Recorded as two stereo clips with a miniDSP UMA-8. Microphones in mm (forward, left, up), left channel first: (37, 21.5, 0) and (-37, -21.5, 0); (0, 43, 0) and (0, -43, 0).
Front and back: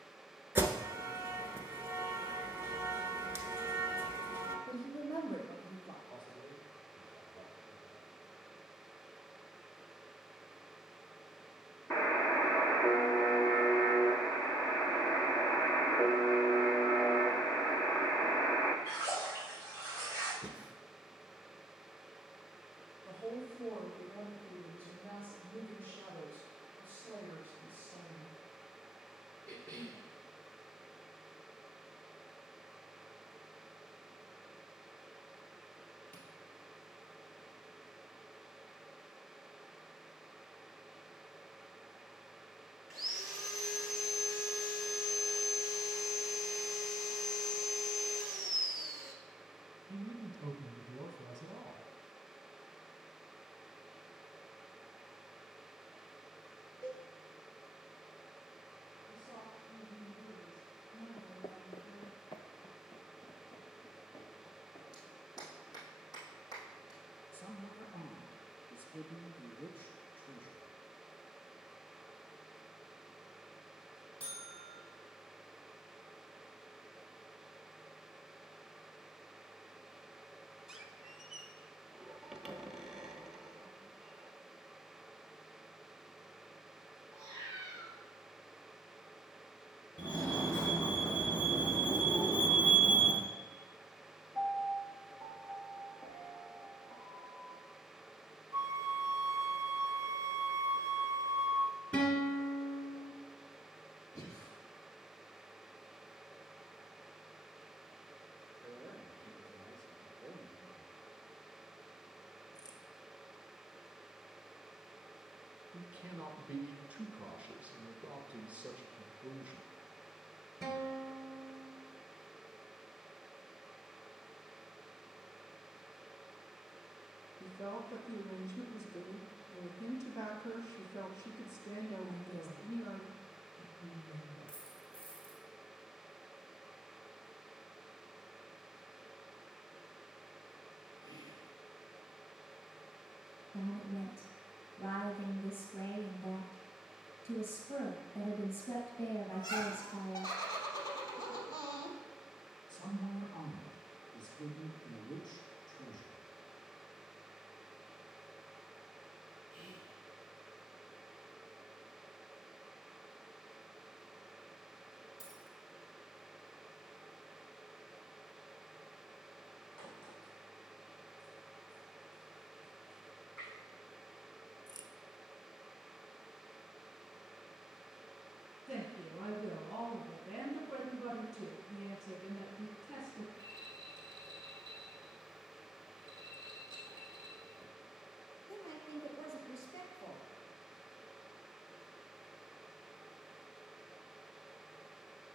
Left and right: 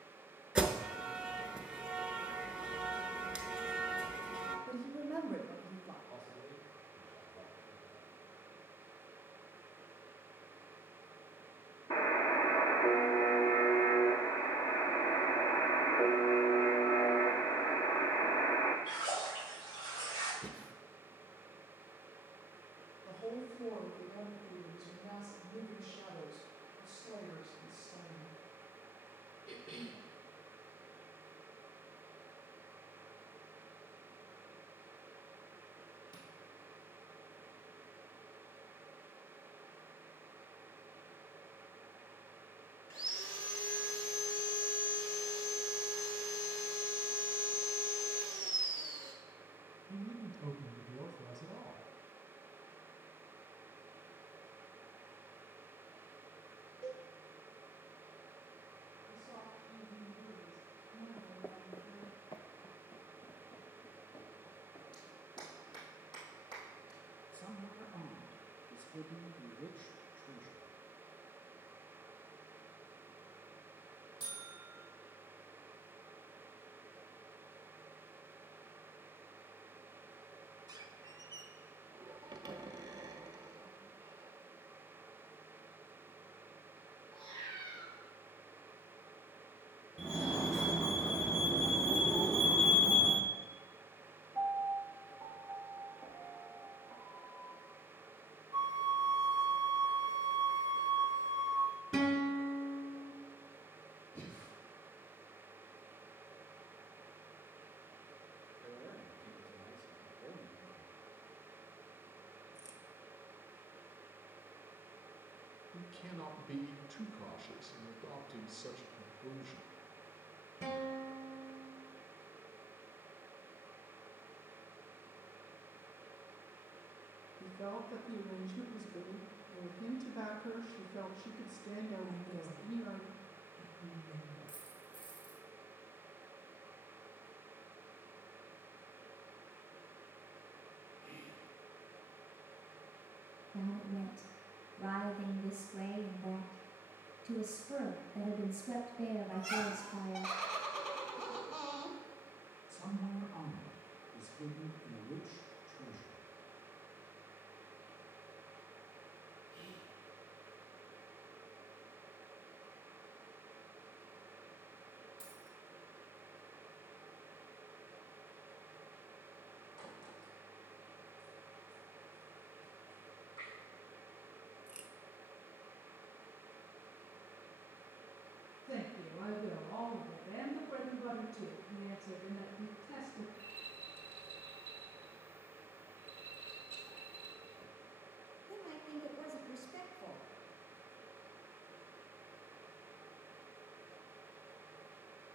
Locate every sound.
0.6 s an alarm: 160° right, 0.9 m
4.7 s a woman speaking: 10° left, 1.5 m
6.1 s a man speaking: 15° left, 2.5 m
11.9 s a buzzer: 95° left, 1.5 m
18.9 s a splash: 95° left, 3.5 m
20.4 s breathing: 145° left, 0.9 m
23.1 s a woman speaking: 105° left, 3.5 m
29.5 s a cough: 95° left, 1.8 m
36.1 s tapping: 95° left, 1.8 m
42.9 s sawing: 125° left, 1.5 m
49.9 s a man speaking: 105° right, 1.5 m
56.8 s a cowbell: 75° left, 3.5 m
59.1 s a woman speaking: 70° left, 2.5 m
61.2 s footsteps: 10° right, 0.5 m; by 65.8 s 85° left, 4 m
64.9 s a clap: 70° left, 3 m
67.3 s a woman speaking: 40° left, 1.3 m
74.2 s a buzzer: 105° left, 2.5 m
80.7 s a squeak: 65° right, 0.8 m
87.1 s a cat meowing: 85° left, 3 m
90.0 s a fire alarm: 5° right, 2.5 m
94.3 s a piano: 30° left, 1.4 m
98.5 s a flute: 105° right, 1.3 m
101.9 s a guitar: straight ahead, 1.7 m
104.2 s breathing: 30° left, 2 m
108.6 s a man speaking: 105° left, 1.5 m
112.5 s a crack: 65° left, 0.8 m
115.7 s a man speaking: 175° left, 1.1 m
120.6 s a guitar: 120° left, 1.6 m
127.4 s a woman speaking: 80° left, 2 m
132.0 s a woman speaking: 5° left, 1.8 m
134.5 s a dropped coin: 105° left, 1.5 m
141.0 s whispering: 30° left, 1.7 m
143.5 s a woman speaking: 15° right, 1.7 m
149.3 s laughter: 5° left, 2.5 m
152.7 s a woman speaking: 35° left, 2.5 m
159.5 s whispering: 115° left, 2.5 m
165.2 s a dropped coin: 75° left, 1.9 m
169.8 s a crack: 105° left, 4 m
174.7 s a crack: 165° right, 0.5 m
178.7 s a woman speaking: 125° left, 2.5 m
183.3 s a rattle: 25° left, 2.5 m
188.5 s a woman speaking: 65° left, 2.5 m